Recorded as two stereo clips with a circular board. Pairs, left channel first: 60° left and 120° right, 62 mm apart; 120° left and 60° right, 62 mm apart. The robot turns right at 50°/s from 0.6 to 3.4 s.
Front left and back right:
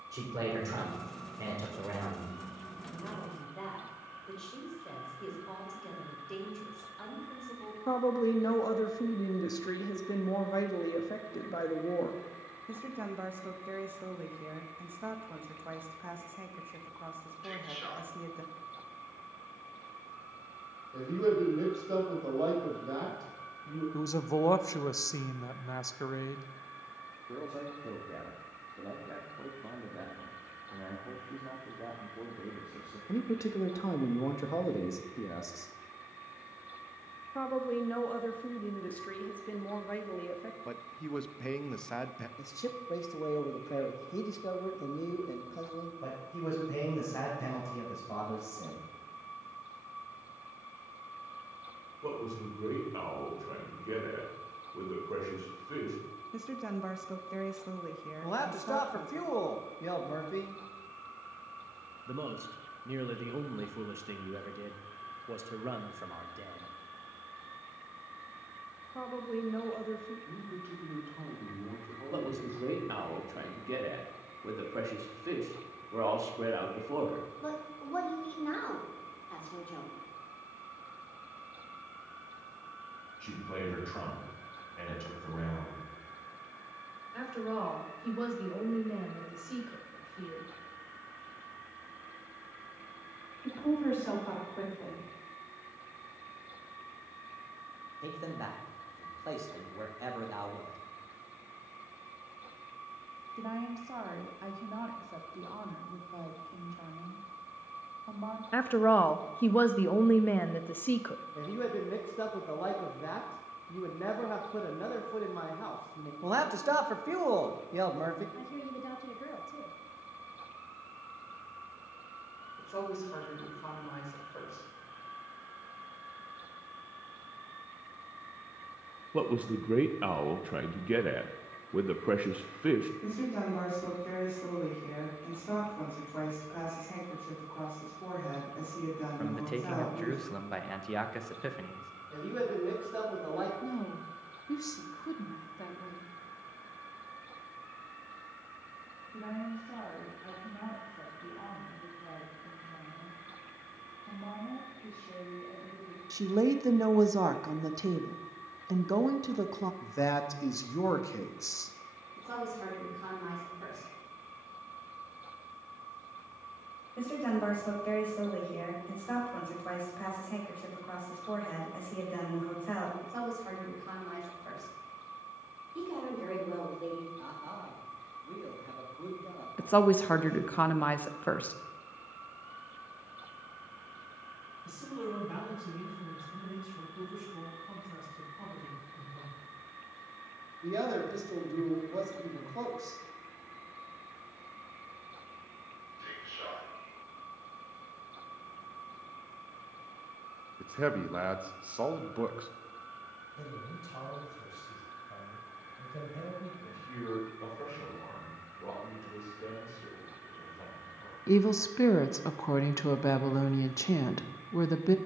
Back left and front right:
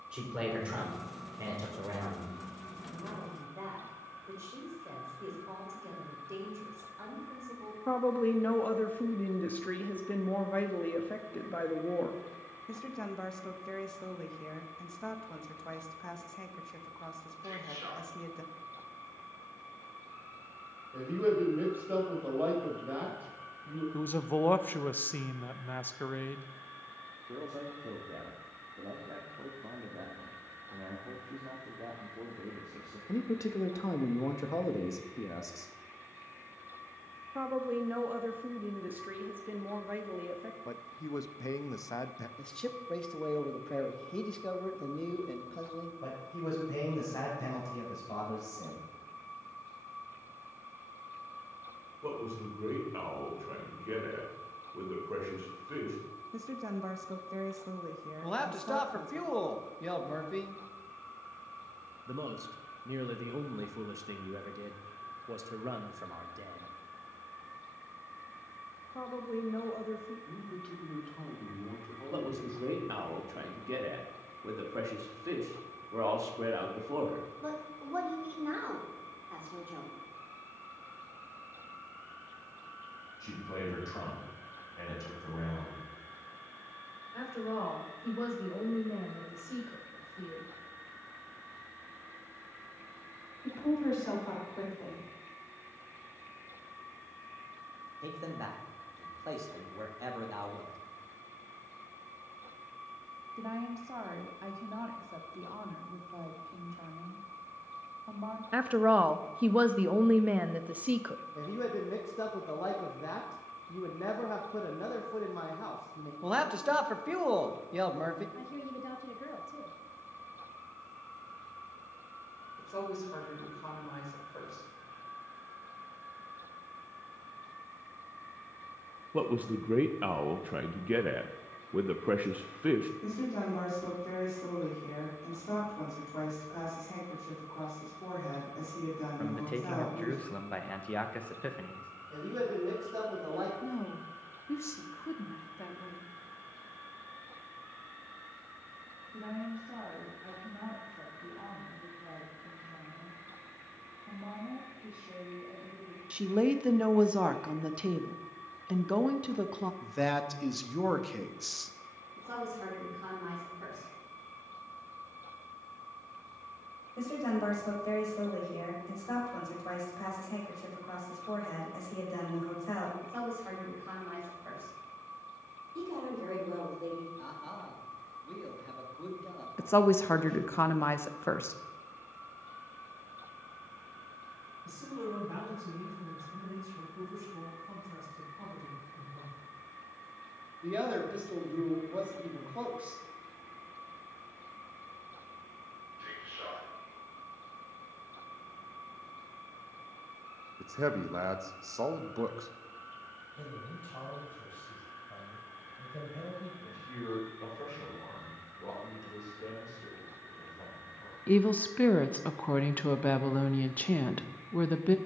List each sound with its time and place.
0.1 s a man speaking: 135° right, 4 m; by 2.3 s 55° right, 4 m
2.9 s a woman speaking: 45° right, 3.5 m; by 7.8 s 20° right, 3.5 m
7.9 s a woman speaking: 60° left, 1.0 m
12.7 s a woman speaking: 165° right, 1.2 m
17.4 s a man speaking: 35° right, 2.5 m
20.9 s a man speaking: 120° right, 3.5 m
23.9 s a man speaking: 65° left, 0.5 m
27.3 s a man speaking: 50° right, 1.6 m
33.1 s a man speaking: 90° left, 1.0 m
37.4 s a woman speaking: 5° right, 1.3 m
40.6 s a man speaking: 140° left, 0.5 m
42.4 s a man speaking: 40° left, 1.1 m
46.0 s a man speaking: 100° left, 4 m
52.0 s a man speaking: 105° right, 3 m
56.3 s a woman speaking: 40° right, 0.8 m
58.2 s a man speaking: 45° left, 1.2 m
62.1 s a man speaking: 85° right, 0.8 m
69.0 s a woman speaking: 135° left, 1.0 m
70.3 s a man speaking: 170° right, 2.5 m
72.1 s a man speaking: 90° right, 1.8 m
77.4 s a woman speaking: 5° right, 2.5 m
83.2 s a man speaking: 135° left, 5 m
87.1 s a woman speaking: 160° left, 3 m
93.4 s a woman speaking: 110° left, 4.5 m
98.0 s a man speaking: 90° right, 1.7 m
103.4 s a woman speaking: 95° right, 1.7 m
108.5 s a woman speaking: 5° left, 0.7 m
111.3 s a man speaking: 105° left, 1.2 m
116.2 s a man speaking: 130° right, 1.0 m
118.3 s a woman speaking: 85° left, 1.4 m
122.6 s a woman speaking: 95° left, 3 m
129.1 s a man speaking: 90° right, 0.6 m
133.0 s a woman speaking: 115° left, 3 m
139.2 s a man speaking: 135° left, 0.9 m
142.1 s a man speaking: 55° right, 5 m
143.6 s a woman speaking: 75° left, 1.4 m
149.1 s a woman speaking: straight ahead, 2 m
156.1 s a woman speaking: 135° right, 0.7 m
159.8 s a man speaking: 30° left, 0.9 m
162.2 s a woman speaking: 90° right, 6 m
167.0 s a woman speaking: 125° left, 4 m
173.0 s a woman speaking: 115° right, 4.5 m
175.8 s a woman speaking: 50° right, 3.5 m
177.2 s a man speaking: 165° right, 2 m
179.6 s a woman speaking: 110° left, 0.6 m
184.7 s a man speaking: 40° right, 6.5 m
190.6 s a woman speaking: 130° right, 2 m
196.0 s a man speaking: 115° right, 4 m
200.6 s a man speaking: 55° right, 0.7 m
203.4 s a man speaking: 60° left, 5 m
206.6 s a man speaking: 100° left, 5 m
211.3 s a woman speaking: 65° left, 0.7 m